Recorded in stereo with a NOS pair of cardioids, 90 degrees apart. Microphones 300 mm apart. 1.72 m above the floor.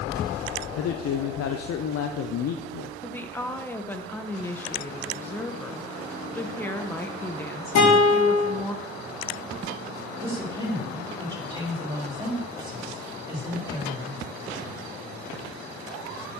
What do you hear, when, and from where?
0.8 s a man speaking: 60° left, 0.9 m
3.0 s a woman speaking: 5° left, 1.3 m
7.8 s a guitar: 60° left, 4 m
10.2 s a woman speaking: 15° right, 4 m